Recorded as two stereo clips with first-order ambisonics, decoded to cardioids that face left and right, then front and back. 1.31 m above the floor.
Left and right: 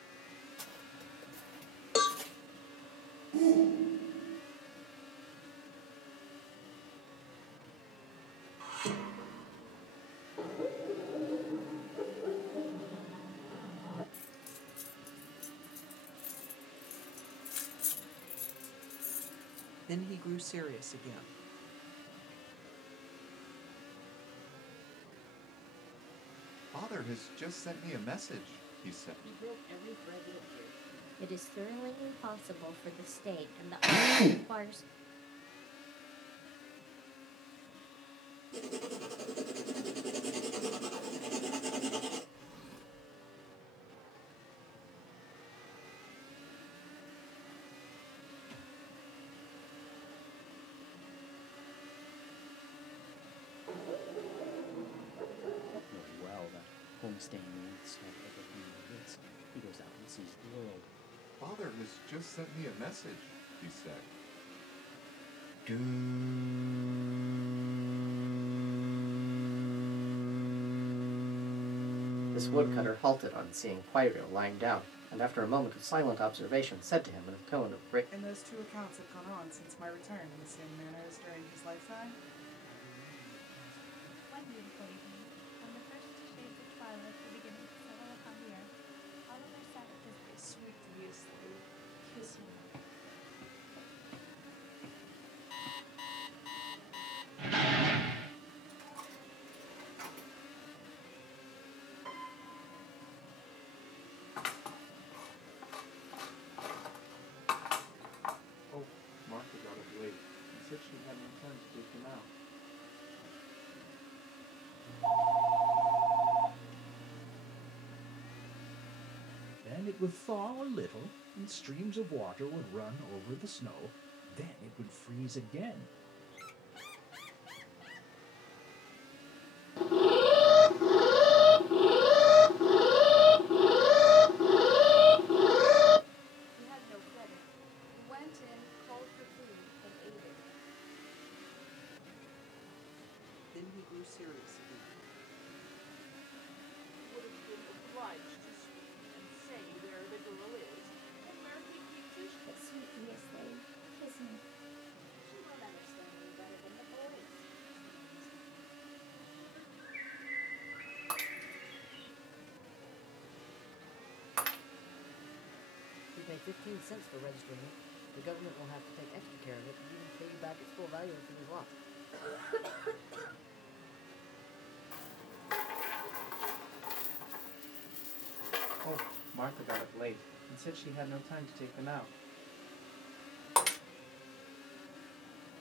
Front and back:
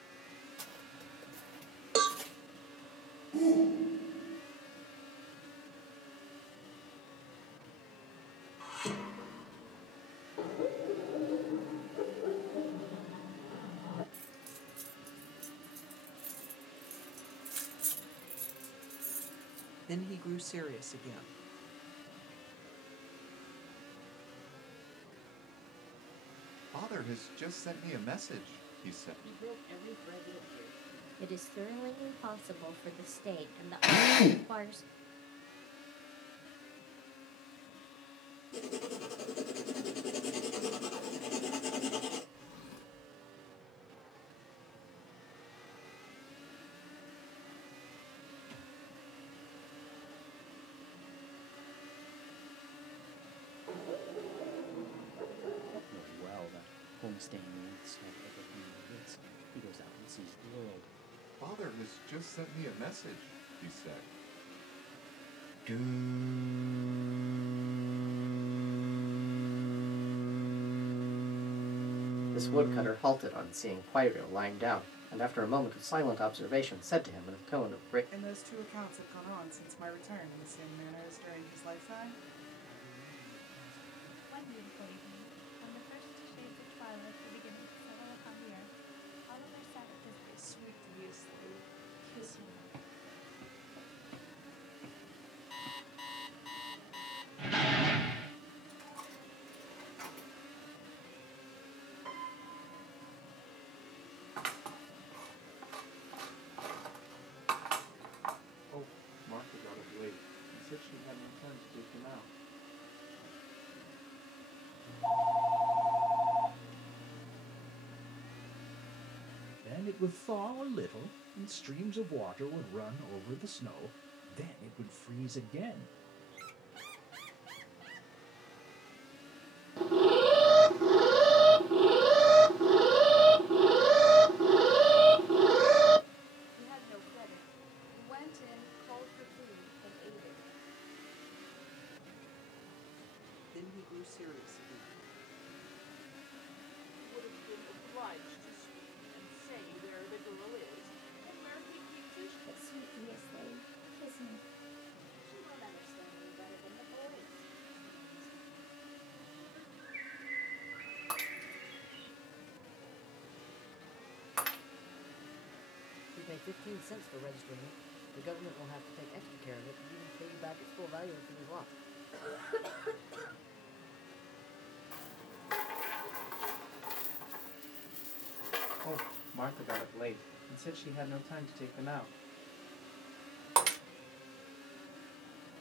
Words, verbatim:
Then he grew serious again. Father has just sent me a message, he said. He broke every thread that appeared. It is thoroughly impossible for the state, and the army requires... Homestaying youths have everything like this. He goes out and sees the world. Father has just sent me a message, he said. Do... This woodcutter halted on seeing Quirrell lying down, and after a moment of silent observation said to him in a tone of great... And those two accounts have gone on since my return in the same manner as during his lifetime? One beautiful evening. Twilight the beginning to settle upon the earth. Oliver sat at his very sweet to be asleep, kissing her. Oh, Martha got up late. She said she had no time to take him out. And it would thaw a little, and streams of water would run over the snow. Then it would freeze again. He had no credit. He went in, called for food, and ate it. Then he grew serious again. He would have been obliged to speak and say where the girl is, and where he keeps his... But sweetly as they kiss me. She won't understand me better than the boys. We pay fifteen cents for registering it. The government will have to take extra care of it and even pay you back its full value if it is lost. Oh, Martha got up late and said she had no time to take them out.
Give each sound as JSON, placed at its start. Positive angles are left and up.
{"t": 0.6, "sound": "footsteps", "azimuth_deg": -160, "distance_m": 2.0}
{"t": 1.9, "sound": "a cowbell", "azimuth_deg": 155, "distance_m": 0.6}
{"t": 3.3, "sound": "a shout", "azimuth_deg": -95, "distance_m": 0.7}
{"t": 8.6, "sound": "dishes clattering", "azimuth_deg": -80, "distance_m": 0.6}
{"t": 10.4, "sound": "laughter", "azimuth_deg": 5, "distance_m": 0.6}
{"t": 14.1, "sound": "keys jangling", "azimuth_deg": 140, "distance_m": 1.1}
{"t": 19.9, "sound": "a woman speaking", "azimuth_deg": -115, "distance_m": 0.6}
{"t": 26.7, "sound": "a man speaking", "azimuth_deg": -165, "distance_m": 0.8}
{"t": 29.2, "sound": "a man speaking", "azimuth_deg": -165, "distance_m": 2.0}
{"t": 31.2, "sound": "a woman speaking", "azimuth_deg": -140, "distance_m": 0.8}
{"t": 33.8, "sound": "a drill", "azimuth_deg": -15, "distance_m": 1.1}
{"t": 38.5, "sound": "writing", "azimuth_deg": -40, "distance_m": 1.1}
{"t": 42.3, "sound": "a drawer", "azimuth_deg": -15, "distance_m": 1.4}
{"t": 48.5, "sound": "a thud", "azimuth_deg": -165, "distance_m": 2.0}
{"t": 53.7, "sound": "laughter", "azimuth_deg": -135, "distance_m": 0.5}
{"t": 55.9, "sound": "a man speaking", "azimuth_deg": 145, "distance_m": 0.5}
{"t": 61.4, "sound": "a man speaking", "azimuth_deg": -175, "distance_m": 1.4}
{"t": 65.7, "sound": "singing", "azimuth_deg": 180, "distance_m": 1.6}
{"t": 72.3, "sound": "a man speaking", "azimuth_deg": -95, "distance_m": 1.8}
{"t": 78.1, "sound": "a woman speaking", "azimuth_deg": -170, "distance_m": 1.1}
{"t": 82.7, "sound": "a man speaking", "azimuth_deg": -120, "distance_m": 3.0}
{"t": 84.3, "sound": "a woman speaking", "azimuth_deg": 25, "distance_m": 0.7}
{"t": 90.3, "sound": "a woman speaking", "azimuth_deg": -150, "distance_m": 2.5}
{"t": 92.7, "sound": "footsteps", "azimuth_deg": -170, "distance_m": 2.0}
{"t": 95.5, "sound": "an alarm clock", "azimuth_deg": 70, "distance_m": 1.0}
{"t": 97.4, "sound": "a door slam", "azimuth_deg": -120, "distance_m": 1.7}
{"t": 98.7, "sound": "a dropped coin", "azimuth_deg": -115, "distance_m": 2.5}
{"t": 102.0, "sound": "a piano", "azimuth_deg": -135, "distance_m": 3.0}
{"t": 104.4, "sound": "scissors", "azimuth_deg": 150, "distance_m": 0.9}
{"t": 108.7, "sound": "a man speaking", "azimuth_deg": 180, "distance_m": 1.5}
{"t": 114.8, "sound": "a phone ringing", "azimuth_deg": -75, "distance_m": 0.9}
{"t": 119.7, "sound": "a man speaking", "azimuth_deg": -145, "distance_m": 0.6}
{"t": 126.3, "sound": "a squeak", "azimuth_deg": 165, "distance_m": 0.7}
{"t": 129.8, "sound": "an alarm", "azimuth_deg": 140, "distance_m": 0.6}
{"t": 136.6, "sound": "a woman speaking", "azimuth_deg": -25, "distance_m": 1.2}
{"t": 143.5, "sound": "a woman speaking", "azimuth_deg": -135, "distance_m": 1.8}
{"t": 147.0, "sound": "a woman speaking", "azimuth_deg": -35, "distance_m": 1.1}
{"t": 152.5, "sound": "a woman speaking", "azimuth_deg": -95, "distance_m": 1.4}
{"t": 155.2, "sound": "a woman speaking", "azimuth_deg": -145, "distance_m": 2.5}
{"t": 159.8, "sound": "a bird", "azimuth_deg": -155, "distance_m": 2.5}
{"t": 161.1, "sound": "breaking glass", "azimuth_deg": -105, "distance_m": 1.5}
{"t": 166.2, "sound": "a man speaking", "azimuth_deg": 70, "distance_m": 0.7}
{"t": 172.1, "sound": "a cough", "azimuth_deg": -110, "distance_m": 2.5}
{"t": 174.9, "sound": "a rattle", "azimuth_deg": 60, "distance_m": 0.6}
{"t": 178.8, "sound": "a man speaking", "azimuth_deg": -70, "distance_m": 1.4}
{"t": 183.6, "sound": "breaking glass", "azimuth_deg": -175, "distance_m": 1.5}